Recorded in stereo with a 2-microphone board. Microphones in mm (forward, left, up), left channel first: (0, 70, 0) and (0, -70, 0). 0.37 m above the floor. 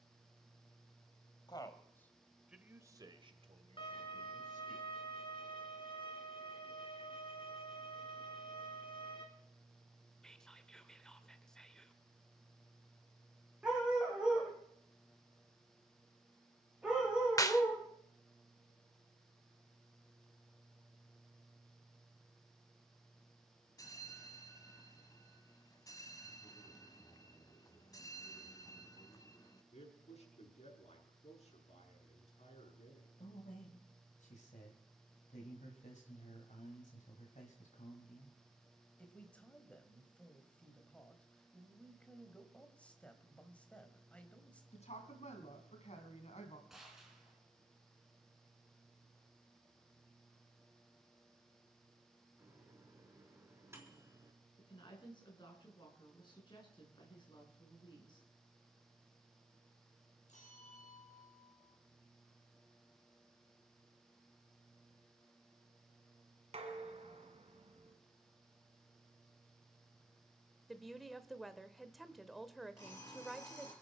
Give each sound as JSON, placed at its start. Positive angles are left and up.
{"t": 1.5, "sound": "a man speaking", "side_deg": 30, "distance_m": 1.5}
{"t": 3.8, "sound": "a violin", "side_deg": 40, "distance_m": 2.0}
{"t": 10.2, "sound": "whispering", "side_deg": 5, "distance_m": 1.2}
{"t": 13.6, "sound": "a dog barking", "side_deg": -5, "distance_m": 6.5}
{"t": 17.4, "sound": "a clap", "side_deg": 25, "distance_m": 0.8}
{"t": 23.8, "sound": "a bell", "side_deg": 25, "distance_m": 1.1}
{"t": 29.7, "sound": "a man speaking", "side_deg": 50, "distance_m": 6.0}
{"t": 33.2, "sound": "a man speaking", "side_deg": 60, "distance_m": 2.5}
{"t": 39.0, "sound": "a man speaking", "side_deg": 10, "distance_m": 2.0}
{"t": 44.7, "sound": "a woman speaking", "side_deg": 55, "distance_m": 3.5}
{"t": 46.7, "sound": "a gunshot", "side_deg": -5, "distance_m": 4.0}
{"t": 52.4, "sound": "a microwave", "side_deg": -20, "distance_m": 3.5}
{"t": 54.6, "sound": "a woman speaking", "side_deg": 35, "distance_m": 5.0}
{"t": 60.3, "sound": "a bell", "side_deg": 60, "distance_m": 5.5}
{"t": 66.5, "sound": "dishes clattering", "side_deg": -45, "distance_m": 2.0}
{"t": 70.7, "sound": "a woman speaking", "side_deg": 0, "distance_m": 1.0}
{"t": 72.8, "sound": "an alarm clock", "side_deg": 20, "distance_m": 4.5}